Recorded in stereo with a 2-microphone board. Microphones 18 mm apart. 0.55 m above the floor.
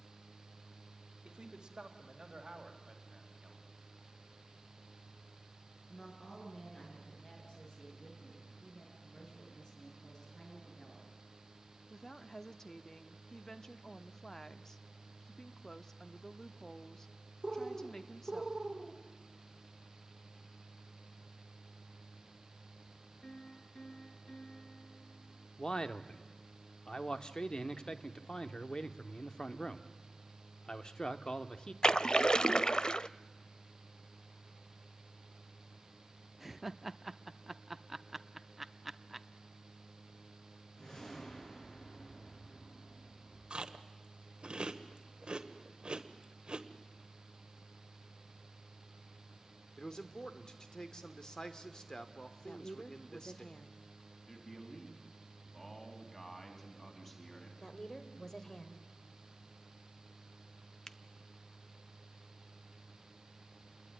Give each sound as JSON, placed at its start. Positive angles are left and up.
{"t": 1.2, "sound": "a man speaking", "side_deg": -55, "distance_m": 2.0}
{"t": 5.9, "sound": "a woman speaking", "side_deg": 40, "distance_m": 8.0}
{"t": 11.9, "sound": "a woman speaking", "side_deg": 20, "distance_m": 1.1}
{"t": 17.4, "sound": "a bird", "side_deg": -25, "distance_m": 4.0}
{"t": 23.2, "sound": "a piano", "side_deg": 45, "distance_m": 5.0}
{"t": 25.6, "sound": "a man speaking", "side_deg": 40, "distance_m": 1.2}
{"t": 31.8, "sound": "a splash", "side_deg": 60, "distance_m": 0.5}
{"t": 36.4, "sound": "laughter", "side_deg": -10, "distance_m": 0.6}
{"t": 40.8, "sound": "a whoosh", "side_deg": 45, "distance_m": 7.5}
{"t": 43.5, "sound": "chewing", "side_deg": -70, "distance_m": 1.1}
{"t": 49.8, "sound": "a man speaking", "side_deg": 40, "distance_m": 1.9}
{"t": 52.5, "sound": "a woman speaking", "side_deg": 40, "distance_m": 1.2}
{"t": 54.3, "sound": "a man speaking", "side_deg": 10, "distance_m": 4.0}
{"t": 57.6, "sound": "a woman speaking", "side_deg": 20, "distance_m": 2.5}
{"t": 60.9, "sound": "a finger snap", "side_deg": 30, "distance_m": 0.9}